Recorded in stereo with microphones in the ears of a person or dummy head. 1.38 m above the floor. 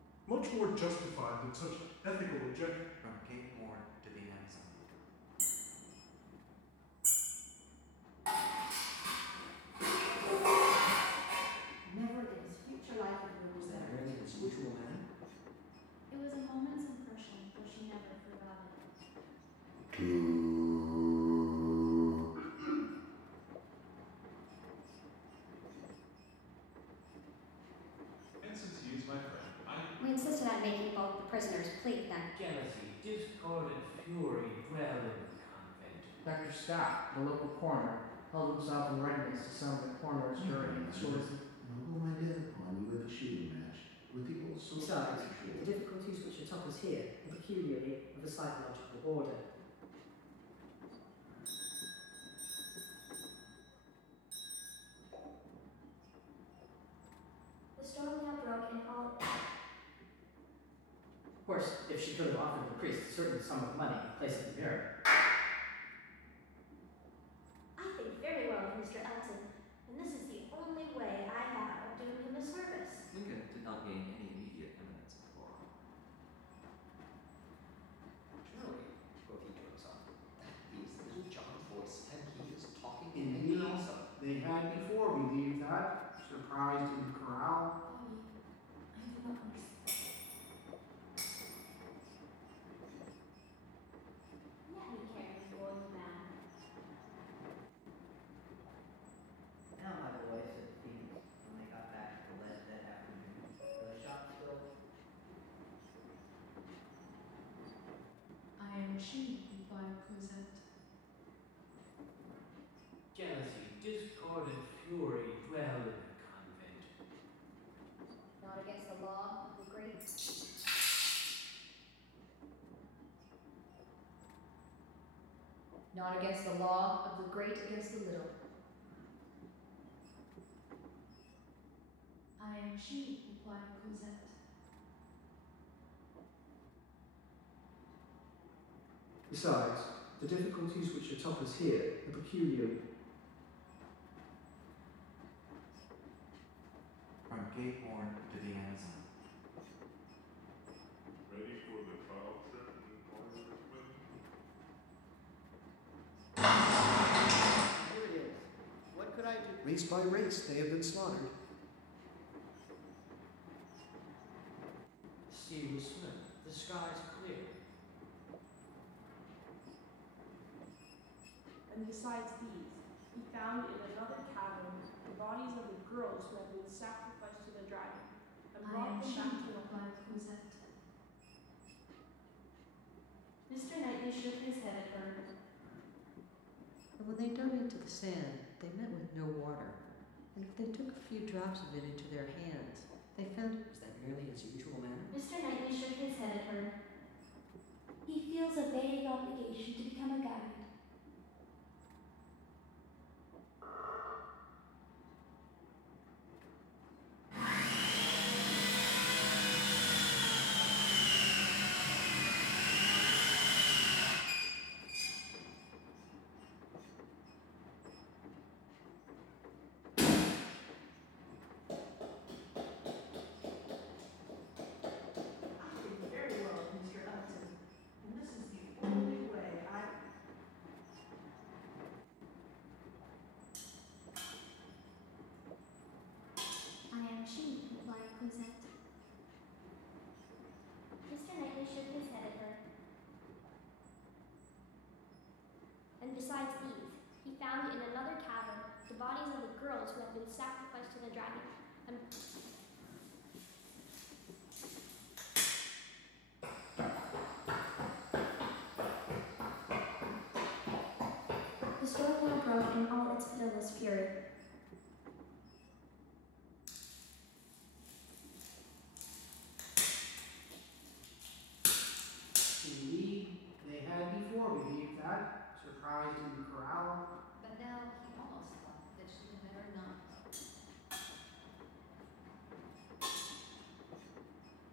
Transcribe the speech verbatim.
Much more justified than such ethical objection. From Cape Morn to the Amazon. Never in his future life had was that very unusual man. It was a moment's impression, but she never forgot it. We insisted on making both the prisoners plead that jealousy, discord, and fury dwelled in the convent. Doctor Scott, the local coroner, held himself in readiness to summon the coroner's jury in the shortest. Nobleman did upon you with a shooting match, with the old source. Besides, the difficulties which atop us here are peculiarly of a psychological order. The storm now broke in all. Of course, if she could have offered the priest a certain sum of money in place of the mirror. I think very well of Mister Elton, and this is the only way I have of doing him a service. Lincoln did not gain any immediate eminence before. Surely, quoth he to himself, that is little John's voice, and he is talking in Indeed, also. They had before believed that, surprised in the corral. Oh, I do not understand. Now my boys said the Phoenix when they got back to the lead that afternoon. Were the shops still? I am she, replied Cosette. Jealousy, discord, and fury dwell in the convent. Not against the law, Uncle Great. Not against the law of the great against the little. I am she, replied Cosette. Besides, the difficulties which atop us here are peculiar. From Cape Horn to the Amazon. Ready for the trial trip in Parliament? Here it is. What could I do? Race by race, they have been slaughtered. The sea was smooth, the skies clear. And besides these, he found in another cavern the bodies of the girls who had been sacrificed to the dragon, and brought them back to the black Cosette. Mister Knightley shook his head at her. And when they dug into the sand, they met with no water, and if they took a few drops of it into their hands, they found it was that merely his usual manner. Mister Knightley shook his head at her. He feels a vague obligation to become a guide. Mister Knightley shook his head at her. And besides these, he found in another cavern the bodies of the girls who had been sacrificed to the dragon, and the storm now broke in all its pitiless fury. Indeed, they had before believed that, surprised in the corral. But now he almost thought that she had better not.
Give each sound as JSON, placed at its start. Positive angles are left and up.
{"t": 0.3, "sound": "a man speaking", "side_deg": 35, "distance_m": 0.6}
{"t": 3.0, "sound": "a man speaking", "side_deg": -40, "distance_m": 0.8}
{"t": 5.4, "sound": "hammering", "side_deg": -25, "distance_m": 0.6}
{"t": 8.3, "sound": "dishes clattering", "side_deg": -50, "distance_m": 0.8}
{"t": 11.8, "sound": "a woman speaking", "side_deg": -70, "distance_m": 1.7}
{"t": 13.5, "sound": "a man speaking", "side_deg": 40, "distance_m": 0.6}
{"t": 16.1, "sound": "a woman speaking", "side_deg": 45, "distance_m": 0.5}
{"t": 19.9, "sound": "singing", "side_deg": -40, "distance_m": 0.5}
{"t": 22.4, "sound": "throat clearing", "side_deg": -70, "distance_m": 1.4}
{"t": 28.4, "sound": "a man speaking", "side_deg": 65, "distance_m": 0.8}
{"t": 30.0, "sound": "a woman speaking", "side_deg": 75, "distance_m": 0.8}
{"t": 32.4, "sound": "a man speaking", "side_deg": -35, "distance_m": 1.7}
{"t": 36.2, "sound": "a man speaking", "side_deg": 40, "distance_m": 0.6}
{"t": 40.4, "sound": "a man speaking", "side_deg": -70, "distance_m": 1.8}
{"t": 44.8, "sound": "a man speaking", "side_deg": 75, "distance_m": 1.5}
{"t": 51.5, "sound": "a bell", "side_deg": -50, "distance_m": 1.8}
{"t": 55.1, "sound": "a pop", "side_deg": 50, "distance_m": 1.4}
{"t": 57.8, "sound": "a woman speaking", "side_deg": -10, "distance_m": 1.7}
{"t": 59.2, "sound": "a gunshot", "side_deg": 20, "distance_m": 1.8}
{"t": 61.5, "sound": "a man speaking", "side_deg": -60, "distance_m": 1.9}
{"t": 65.0, "sound": "a clap", "side_deg": 65, "distance_m": 1.8}
{"t": 67.8, "sound": "a woman speaking", "side_deg": -5, "distance_m": 0.9}
{"t": 73.1, "sound": "a man speaking", "side_deg": 65, "distance_m": 1.1}
{"t": 78.5, "sound": "a man speaking", "side_deg": -5, "distance_m": 0.9}
{"t": 83.1, "sound": "a man speaking", "side_deg": 80, "distance_m": 0.8}
{"t": 87.8, "sound": "a woman speaking", "side_deg": -55, "distance_m": 1.1}
{"t": 89.9, "sound": "breaking glass", "side_deg": -15, "distance_m": 0.8}
{"t": 94.7, "sound": "a woman speaking", "side_deg": 5, "distance_m": 0.6}
{"t": 99.8, "sound": "a man speaking", "side_deg": -50, "distance_m": 0.9}
{"t": 103.6, "sound": "a piano", "side_deg": -35, "distance_m": 1.5}
{"t": 108.6, "sound": "a woman speaking", "side_deg": 60, "distance_m": 1.2}
{"t": 113.2, "sound": "a man speaking", "side_deg": 50, "distance_m": 1.6}
{"t": 118.4, "sound": "a woman speaking", "side_deg": 5, "distance_m": 0.6}
{"t": 120.0, "sound": "a splash", "side_deg": 0, "distance_m": 0.9}
{"t": 125.9, "sound": "a woman speaking", "side_deg": -40, "distance_m": 0.8}
{"t": 132.4, "sound": "a woman speaking", "side_deg": -20, "distance_m": 1.6}
{"t": 139.3, "sound": "a man speaking", "side_deg": 70, "distance_m": 1.3}
{"t": 141.7, "sound": "a cowbell", "side_deg": -75, "distance_m": 1.6}
{"t": 147.3, "sound": "a man speaking", "side_deg": -20, "distance_m": 0.8}
{"t": 151.3, "sound": "a man speaking", "side_deg": 10, "distance_m": 1.3}
{"t": 156.4, "sound": "frying", "side_deg": 0, "distance_m": 0.9}
{"t": 157.7, "sound": "a man speaking", "side_deg": 50, "distance_m": 0.5}
{"t": 159.6, "sound": "a man speaking", "side_deg": 85, "distance_m": 0.5}
{"t": 165.2, "sound": "a man speaking", "side_deg": 15, "distance_m": 0.7}
{"t": 171.7, "sound": "a woman speaking", "side_deg": -45, "distance_m": 0.5}
{"t": 178.6, "sound": "a woman speaking", "side_deg": -90, "distance_m": 0.8}
{"t": 183.5, "sound": "a woman speaking", "side_deg": 70, "distance_m": 1.0}
{"t": 187.0, "sound": "a woman speaking", "side_deg": 50, "distance_m": 0.5}
{"t": 193.7, "sound": "a man speaking", "side_deg": 35, "distance_m": 0.6}
{"t": 195.1, "sound": "a woman speaking", "side_deg": 10, "distance_m": 1.9}
{"t": 198.1, "sound": "a woman speaking", "side_deg": 0, "distance_m": 0.6}
{"t": 203.6, "sound": "a squeak", "side_deg": -25, "distance_m": 0.8}
{"t": 207.3, "sound": "sawing", "side_deg": -45, "distance_m": 1.6}
{"t": 214.2, "sound": "a squeak", "side_deg": -30, "distance_m": 1.6}
{"t": 220.0, "sound": "a door slam", "side_deg": 20, "distance_m": 0.8}
{"t": 221.7, "sound": "running footsteps", "side_deg": -30, "distance_m": 1.6}
{"t": 225.6, "sound": "a woman speaking", "side_deg": -5, "distance_m": 1.7}
{"t": 228.8, "sound": "a snare drum", "side_deg": -15, "distance_m": 1.4}
{"t": 233.5, "sound": "a crack", "side_deg": -65, "distance_m": 0.8}
{"t": 236.9, "sound": "a woman speaking", "side_deg": 80, "distance_m": 0.6}
{"t": 241.1, "sound": "a woman speaking", "side_deg": 25, "distance_m": 0.6}
{"t": 246.0, "sound": "a woman speaking", "side_deg": 25, "distance_m": 0.6}
{"t": 252.1, "sound": "a pop", "side_deg": 20, "distance_m": 1.0}
{"t": 256.4, "sound": "running footsteps", "side_deg": 45, "distance_m": 1.9}
{"t": 261.8, "sound": "a woman speaking", "side_deg": 75, "distance_m": 1.1}
{"t": 266.7, "sound": "a pop", "side_deg": 50, "distance_m": 0.8}
{"t": 272.6, "sound": "a man speaking", "side_deg": -70, "distance_m": 0.9}
{"t": 277.4, "sound": "a woman speaking", "side_deg": 40, "distance_m": 1.1}
{"t": 280.3, "sound": "a crack", "side_deg": -10, "distance_m": 1.4}